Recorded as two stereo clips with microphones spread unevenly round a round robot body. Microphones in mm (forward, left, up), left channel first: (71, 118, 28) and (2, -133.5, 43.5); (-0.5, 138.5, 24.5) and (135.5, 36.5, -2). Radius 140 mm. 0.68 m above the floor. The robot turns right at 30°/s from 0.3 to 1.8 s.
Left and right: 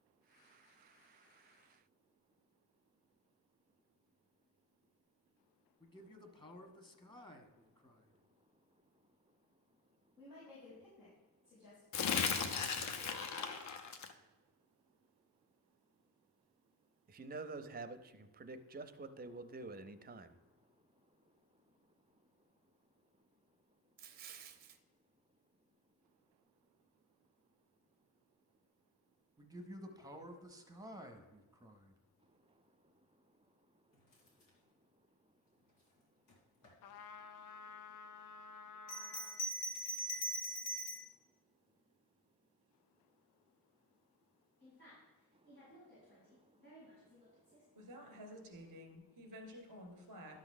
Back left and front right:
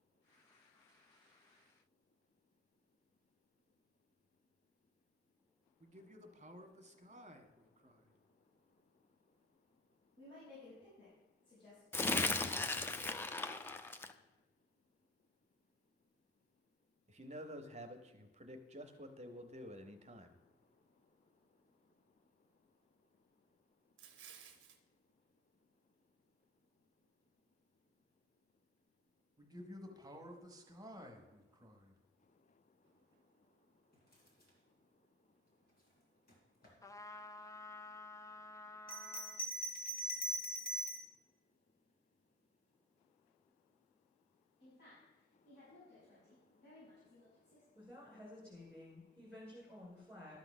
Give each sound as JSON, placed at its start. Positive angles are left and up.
{"t": 5.8, "sound": "a man speaking", "azimuth_deg": 5, "distance_m": 1.2}
{"t": 10.2, "sound": "a woman speaking", "azimuth_deg": 125, "distance_m": 4.5}
{"t": 11.9, "sound": "crumpling", "azimuth_deg": 60, "distance_m": 0.7}
{"t": 17.1, "sound": "a man speaking", "azimuth_deg": -55, "distance_m": 0.6}
{"t": 24.0, "sound": "an explosion", "azimuth_deg": -55, "distance_m": 0.5}
{"t": 29.4, "sound": "a man speaking", "azimuth_deg": -35, "distance_m": 1.0}
{"t": 33.9, "sound": "a drawer", "azimuth_deg": 110, "distance_m": 3.0}
{"t": 36.8, "sound": "a trumpet", "azimuth_deg": 65, "distance_m": 0.7}
{"t": 38.9, "sound": "a bell", "azimuth_deg": 105, "distance_m": 1.6}
{"t": 44.6, "sound": "a woman speaking", "azimuth_deg": 120, "distance_m": 5.5}
{"t": 47.8, "sound": "a woman speaking", "azimuth_deg": -130, "distance_m": 1.8}